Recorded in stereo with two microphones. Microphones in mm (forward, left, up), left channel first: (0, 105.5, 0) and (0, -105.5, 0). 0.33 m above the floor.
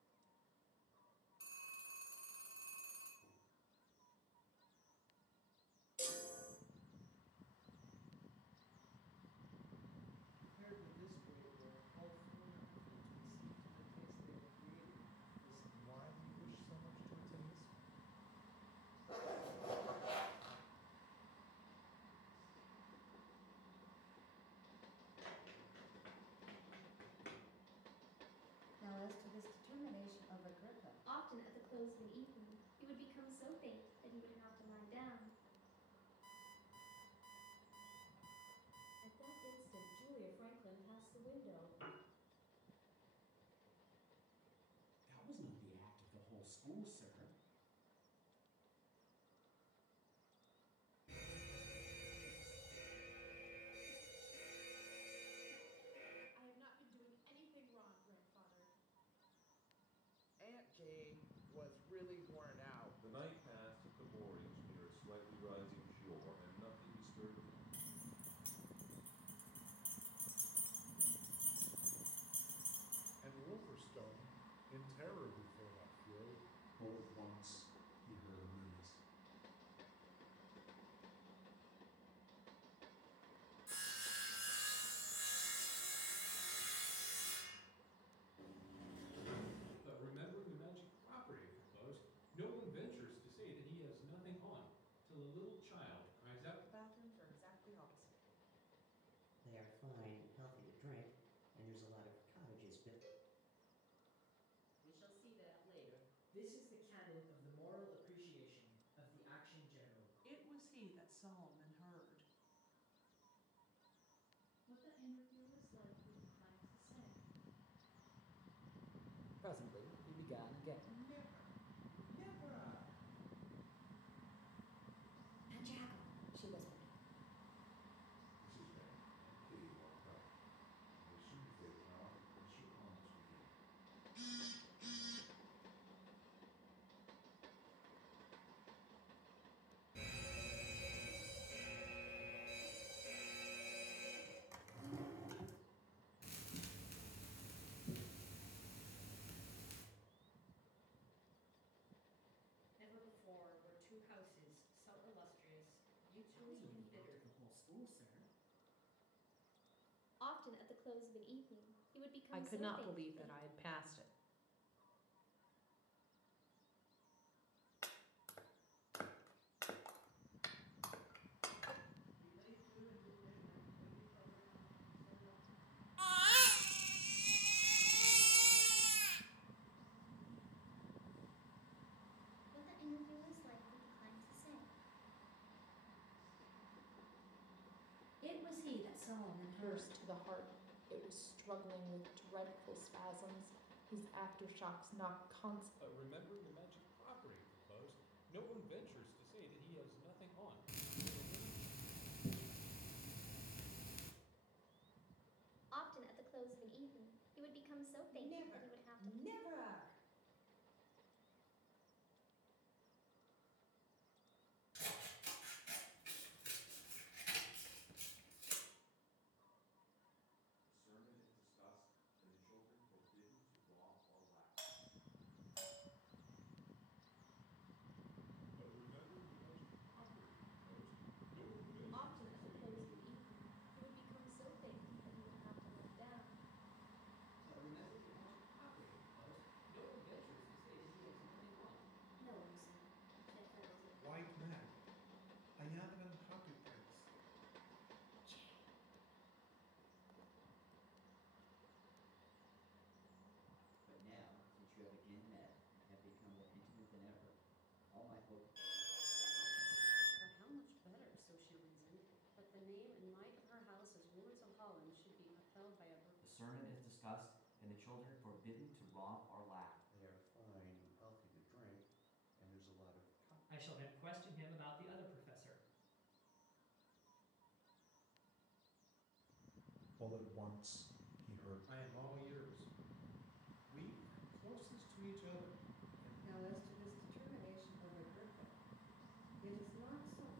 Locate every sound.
1.4 s a phone ringing: 75° left (ahead or behind), 1.8 m
3.2 s a squeak: 55° left (ahead or behind), 4 m
6.0 s a chime: 35° left (ahead or behind), 1.0 m
10.4 s a man speaking: 50° right (ahead or behind), 1.9 m
15.7 s a man speaking: 15° left (ahead or behind), 0.9 m
19.1 s a zipper: 25° left (ahead or behind), 1.7 m
25.2 s running footsteps: 80° left, 4 m; by 27.4 s 40° left (ahead or behind), 1.2 m
28.8 s a woman speaking: 15° left (ahead or behind), 1.9 m
31.1 s a woman speaking: 55° left (ahead or behind), 4.5 m
36.2 s an alarm clock: 20° left (ahead or behind), 2.0 m
39.0 s a woman speaking: 30° left (ahead or behind), 1.1 m
41.8 s a piano: 75° left (ahead or behind), 1.8 m
45.1 s a woman speaking: 55° right (ahead or behind), 2.5 m
51.1 s an alarm: 65° left (ahead or behind), 5 m
56.4 s a woman speaking: 20° right (ahead or behind), 1.5 m
60.4 s a woman speaking: 10° left (ahead or behind), 0.9 m
63.0 s a man speaking: 15° right (ahead or behind), 1.1 m
67.7 s keys jangling: 10° left (ahead or behind), 1.1 m
73.2 s a man speaking: centre (ahead or behind), 0.9 m
76.8 s a man speaking: 50° left (ahead or behind), 4.5 m
83.7 s sawing: 70° left (ahead or behind), 3 m
88.4 s a sliding door: 40° left (ahead or behind), 3.5 m
89.8 s a man speaking: 55° left (ahead or behind), 4.5 m
96.6 s a woman speaking: 10° left (ahead or behind), 1.6 m
99.4 s a man speaking: 30° right (ahead or behind), 4 m
103.0 s a cowbell: 50° right (ahead or behind), 2.5 m
104.8 s a woman speaking: 75° left (ahead or behind), 4.5 m
106.3 s a man speaking: 65° left (ahead or behind), 2.5 m
110.2 s a woman speaking: 5° left (ahead or behind), 1.7 m
114.7 s a woman speaking: 65° left (ahead or behind), 3.5 m
119.4 s a man speaking: 15° left (ahead or behind), 0.9 m
120.9 s a woman speaking: 65° left (ahead or behind), 3.5 m
125.5 s a woman speaking: 35° left (ahead or behind), 1.3 m
128.4 s a man speaking: 50° left (ahead or behind), 4 m
134.2 s a phone buzzing: 50° right (ahead or behind), 1.5 m
139.9 s an alarm: 45° left (ahead or behind), 3 m
144.5 s a drawer: 15° right (ahead or behind), 0.7 m
146.2 s a thud: 45° left (ahead or behind), 1.8 m
152.8 s a woman speaking: 50° left (ahead or behind), 3 m
156.3 s a woman speaking: 70° right (ahead or behind), 3.5 m
160.2 s a woman speaking: 25° left (ahead or behind), 1.0 m
162.3 s a woman speaking: 5° left (ahead or behind), 0.9 m
167.8 s chopping: 15° left (ahead or behind), 0.7 m
172.2 s a man speaking: 60° left (ahead or behind), 2.5 m
176.0 s a baby crying: 25° right (ahead or behind), 0.5 m
182.5 s a woman speaking: 45° left (ahead or behind), 1.4 m
188.2 s a woman speaking: 50° right (ahead or behind), 1.9 m
189.5 s a woman speaking: 20° right (ahead or behind), 0.9 m
195.8 s a man speaking: 30° left (ahead or behind), 1.1 m
200.7 s a thud: 40° left (ahead or behind), 0.9 m
205.7 s a woman speaking: 5° left (ahead or behind), 1.2 m
208.1 s a woman speaking: 30° right (ahead or behind), 1.5 m
214.8 s scissors: 55° right (ahead or behind), 2 m
220.7 s a man speaking: 75° left (ahead or behind), 4 m
224.6 s a doorbell: 25° right (ahead or behind), 1.5 m
228.6 s a man speaking: 25° right (ahead or behind), 3.5 m
231.9 s a woman speaking: 20° right (ahead or behind), 1.6 m
237.4 s a man speaking: 40° left (ahead or behind), 3 m
242.2 s a woman speaking: 75° left (ahead or behind), 4 m
244.0 s a man speaking: 40° right (ahead or behind), 1.6 m
248.2 s whispering: 30° left (ahead or behind), 1.4 m
253.9 s a man speaking: 30° right (ahead or behind), 2.5 m
258.6 s a violin: 40° left (ahead or behind), 2.0 m
260.2 s a woman speaking: 10° left (ahead or behind), 1.6 m
266.2 s a man speaking: 15° left (ahead or behind), 2.5 m
269.9 s a man speaking: 20° left (ahead or behind), 1.7 m
273.5 s a man speaking: 55° right (ahead or behind), 2.5 m
280.0 s a man speaking: 30° right (ahead or behind), 1.4 m
281.7 s a man speaking: 55° right (ahead or behind), 2.5 m
286.2 s a woman speaking: 40° right (ahead or behind), 1.5 m